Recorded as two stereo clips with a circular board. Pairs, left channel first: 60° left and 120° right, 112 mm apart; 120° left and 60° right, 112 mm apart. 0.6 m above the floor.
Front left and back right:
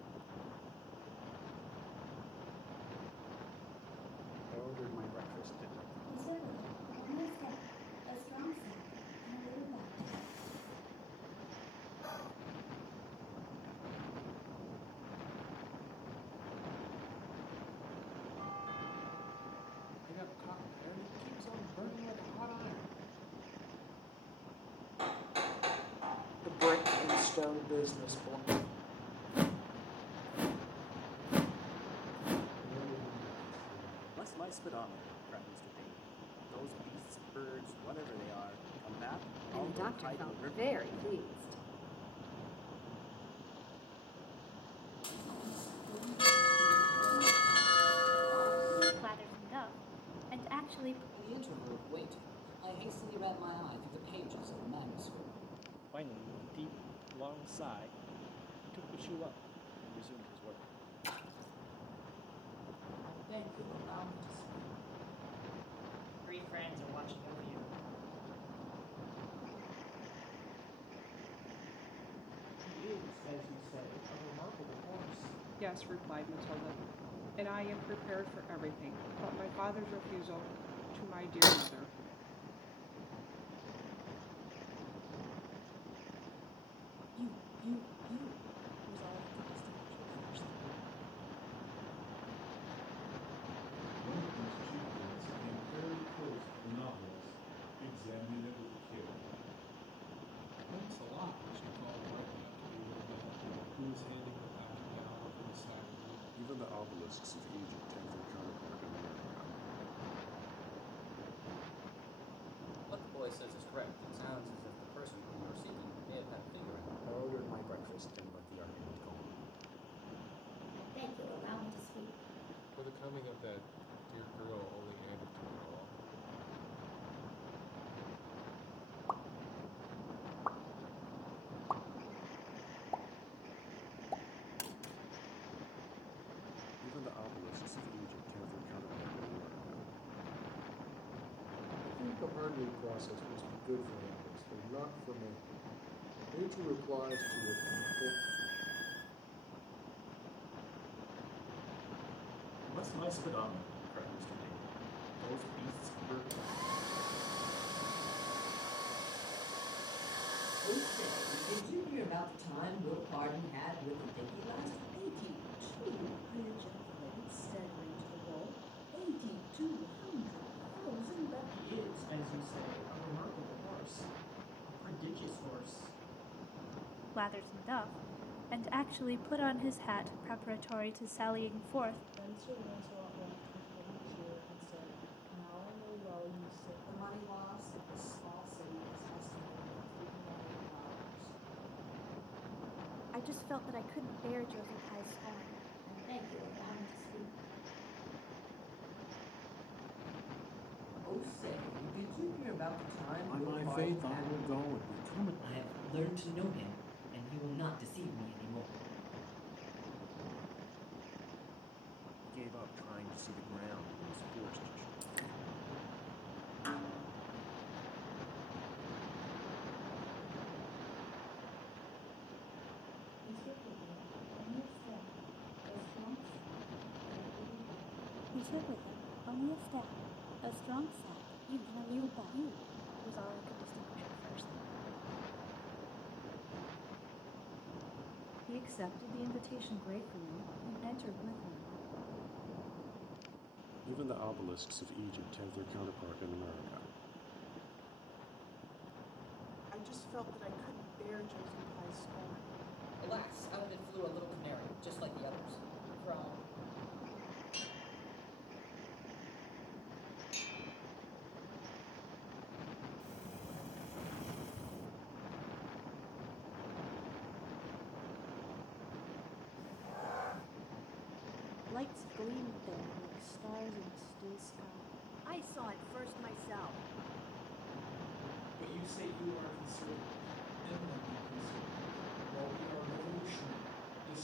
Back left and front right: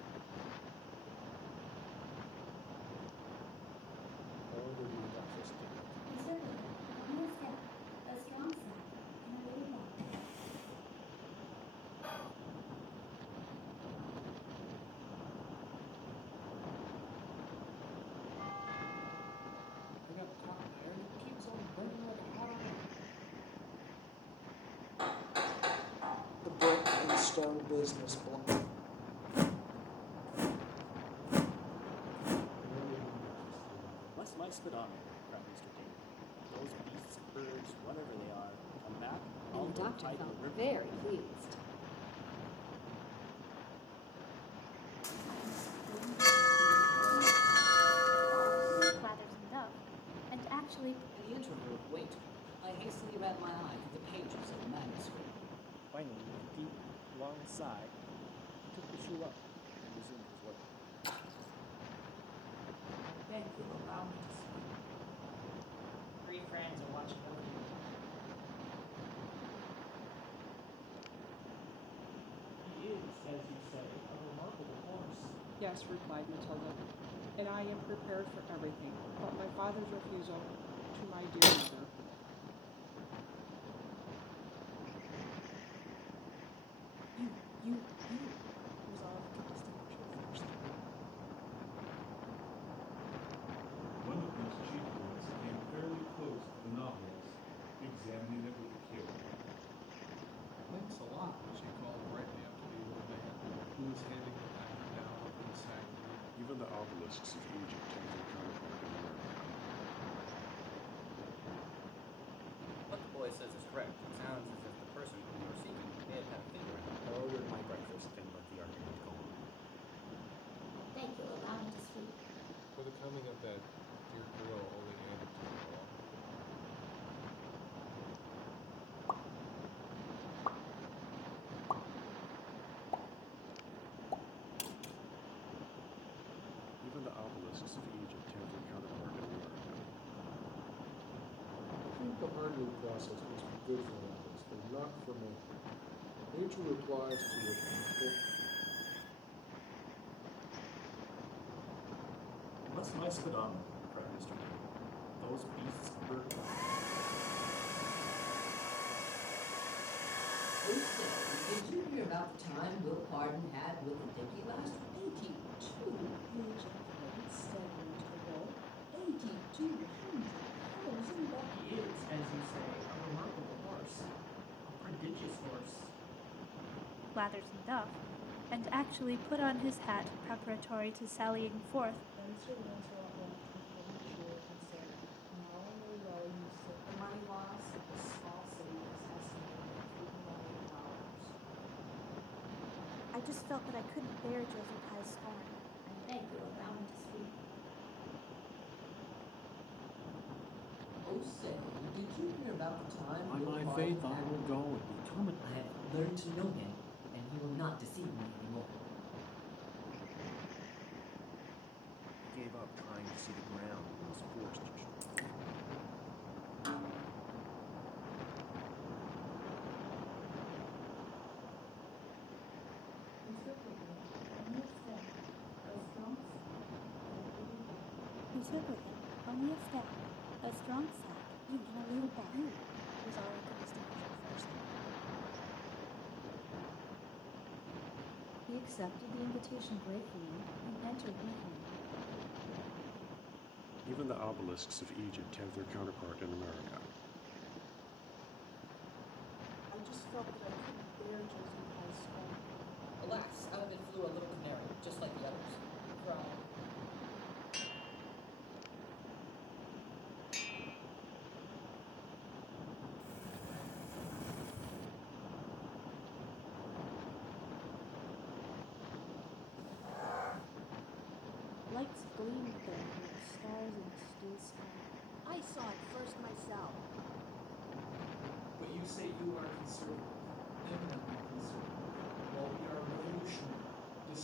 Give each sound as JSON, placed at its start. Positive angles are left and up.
{"t": 4.5, "sound": "a man speaking", "azimuth_deg": 140, "distance_m": 1.9}
{"t": 6.1, "sound": "a woman speaking", "azimuth_deg": 100, "distance_m": 9.0}
{"t": 10.0, "sound": "a drawer", "azimuth_deg": -60, "distance_m": 3.5}
{"t": 12.0, "sound": "whispering", "azimuth_deg": 60, "distance_m": 0.6}
{"t": 18.4, "sound": "a doorbell", "azimuth_deg": -80, "distance_m": 4.0}
{"t": 20.0, "sound": "a woman speaking", "azimuth_deg": 100, "distance_m": 3.5}
{"t": 25.0, "sound": "hammering", "azimuth_deg": -95, "distance_m": 0.9}
{"t": 26.4, "sound": "a woman speaking", "azimuth_deg": 135, "distance_m": 2.5}
{"t": 28.5, "sound": "a whoosh", "azimuth_deg": -70, "distance_m": 0.8}
{"t": 32.6, "sound": "a man speaking", "azimuth_deg": 75, "distance_m": 5.5}
{"t": 34.1, "sound": "a man speaking", "azimuth_deg": 120, "distance_m": 1.2}
{"t": 39.5, "sound": "a woman speaking", "azimuth_deg": 135, "distance_m": 1.9}
{"t": 45.0, "sound": "a chime", "azimuth_deg": 70, "distance_m": 1.2}
{"t": 49.0, "sound": "a woman speaking", "azimuth_deg": 170, "distance_m": 1.6}
{"t": 51.1, "sound": "a man speaking", "azimuth_deg": -80, "distance_m": 3.5}
{"t": 55.9, "sound": "a man speaking", "azimuth_deg": -50, "distance_m": 0.7}
{"t": 61.0, "sound": "a splash", "azimuth_deg": 75, "distance_m": 1.9}
{"t": 63.0, "sound": "a woman speaking", "azimuth_deg": 10, "distance_m": 5.5}
{"t": 66.2, "sound": "a man speaking", "azimuth_deg": 70, "distance_m": 4.5}
{"t": 72.7, "sound": "a woman speaking", "azimuth_deg": 100, "distance_m": 2.5}
{"t": 75.6, "sound": "a woman speaking", "azimuth_deg": -45, "distance_m": 1.0}
{"t": 81.4, "sound": "breaking glass", "azimuth_deg": 120, "distance_m": 0.8}
{"t": 87.2, "sound": "a woman speaking", "azimuth_deg": -85, "distance_m": 3.0}
{"t": 94.0, "sound": "a man speaking", "azimuth_deg": 45, "distance_m": 6.5}
{"t": 100.7, "sound": "a man speaking", "azimuth_deg": -85, "distance_m": 4.5}
{"t": 106.4, "sound": "a man speaking", "azimuth_deg": -165, "distance_m": 1.5}
{"t": 112.9, "sound": "a man speaking", "azimuth_deg": 10, "distance_m": 2.5}
{"t": 117.0, "sound": "a man speaking", "azimuth_deg": 10, "distance_m": 2.5}
{"t": 120.8, "sound": "a woman speaking", "azimuth_deg": 70, "distance_m": 6.0}
{"t": 122.8, "sound": "a man speaking", "azimuth_deg": 95, "distance_m": 1.6}
{"t": 129.1, "sound": "a pop", "azimuth_deg": 140, "distance_m": 0.9}
{"t": 134.6, "sound": "crumpling", "azimuth_deg": 120, "distance_m": 4.0}
{"t": 136.8, "sound": "a man speaking", "azimuth_deg": 10, "distance_m": 0.7}
{"t": 141.8, "sound": "a man speaking", "azimuth_deg": -75, "distance_m": 1.9}
{"t": 147.1, "sound": "a squeak", "azimuth_deg": 135, "distance_m": 1.6}
{"t": 152.7, "sound": "a man speaking", "azimuth_deg": 85, "distance_m": 4.5}
{"t": 156.3, "sound": "a hair dryer", "azimuth_deg": -170, "distance_m": 1.1}
{"t": 160.6, "sound": "a woman speaking", "azimuth_deg": 70, "distance_m": 9.5}
{"t": 164.9, "sound": "a woman speaking", "azimuth_deg": -15, "distance_m": 7.5}
{"t": 171.5, "sound": "a woman speaking", "azimuth_deg": 15, "distance_m": 6.0}
{"t": 177.2, "sound": "a woman speaking", "azimuth_deg": 0, "distance_m": 0.7}
{"t": 182.2, "sound": "a woman speaking", "azimuth_deg": -65, "distance_m": 1.8}
{"t": 186.9, "sound": "a woman speaking", "azimuth_deg": 30, "distance_m": 6.5}
{"t": 193.1, "sound": "a woman speaking", "azimuth_deg": -65, "distance_m": 0.8}
{"t": 195.9, "sound": "a woman speaking", "azimuth_deg": 35, "distance_m": 9.0}
{"t": 201.0, "sound": "a woman speaking", "azimuth_deg": -15, "distance_m": 4.0}
{"t": 203.2, "sound": "a man speaking", "azimuth_deg": 75, "distance_m": 1.2}
{"t": 205.4, "sound": "a man speaking", "azimuth_deg": 60, "distance_m": 7.0}
{"t": 212.2, "sound": "a man speaking", "azimuth_deg": -90, "distance_m": 0.9}
{"t": 215.0, "sound": "dripping", "azimuth_deg": -120, "distance_m": 1.1}
{"t": 216.7, "sound": "a snare drum", "azimuth_deg": -10, "distance_m": 1.5}
{"t": 223.2, "sound": "a woman speaking", "azimuth_deg": 40, "distance_m": 8.0}
{"t": 228.3, "sound": "a woman speaking", "azimuth_deg": -85, "distance_m": 0.9}
{"t": 231.5, "sound": "a woman speaking", "azimuth_deg": -10, "distance_m": 0.8}
{"t": 238.5, "sound": "a woman speaking", "azimuth_deg": 125, "distance_m": 1.1}
{"t": 243.9, "sound": "a man speaking", "azimuth_deg": -140, "distance_m": 0.8}
{"t": 249.7, "sound": "a woman speaking", "azimuth_deg": 150, "distance_m": 2.0}
{"t": 253.0, "sound": "a man speaking", "azimuth_deg": 90, "distance_m": 3.0}
{"t": 257.5, "sound": "a bell", "azimuth_deg": 30, "distance_m": 7.5}
{"t": 263.0, "sound": "a sliding door", "azimuth_deg": 50, "distance_m": 1.7}
{"t": 269.6, "sound": "a cat meowing", "azimuth_deg": 50, "distance_m": 8.0}
{"t": 271.7, "sound": "a woman speaking", "azimuth_deg": 150, "distance_m": 0.9}
{"t": 275.2, "sound": "a woman speaking", "azimuth_deg": -50, "distance_m": 1.1}
{"t": 278.6, "sound": "a man speaking", "azimuth_deg": 60, "distance_m": 8.5}